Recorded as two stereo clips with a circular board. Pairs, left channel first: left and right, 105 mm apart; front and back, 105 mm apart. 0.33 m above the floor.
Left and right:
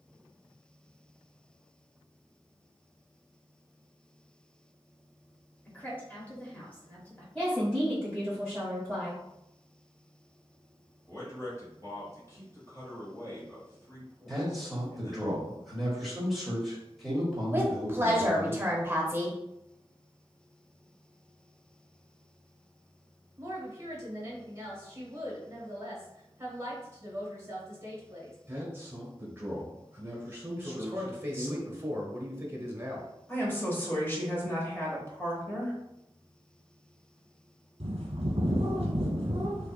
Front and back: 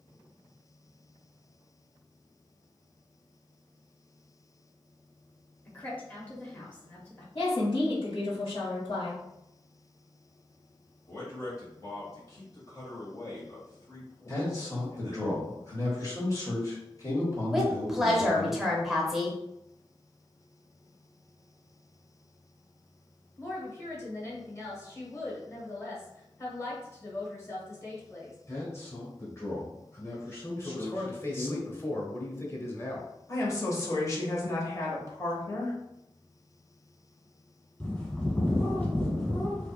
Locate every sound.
5.7 s a woman speaking: 45° left, 1.0 m
7.3 s a woman speaking: straight ahead, 1.6 m
11.1 s a man speaking: 40° left, 1.3 m
14.3 s a man speaking: 5° right, 1.6 m
17.5 s a woman speaking: 95° right, 0.9 m
23.4 s a woman speaking: 45° right, 1.4 m
28.5 s a man speaking: 40° right, 1.3 m
30.6 s a man speaking: 45° right, 1.0 m
33.3 s a woman speaking: 30° left, 1.1 m
37.8 s a bird: 70° right, 1.2 m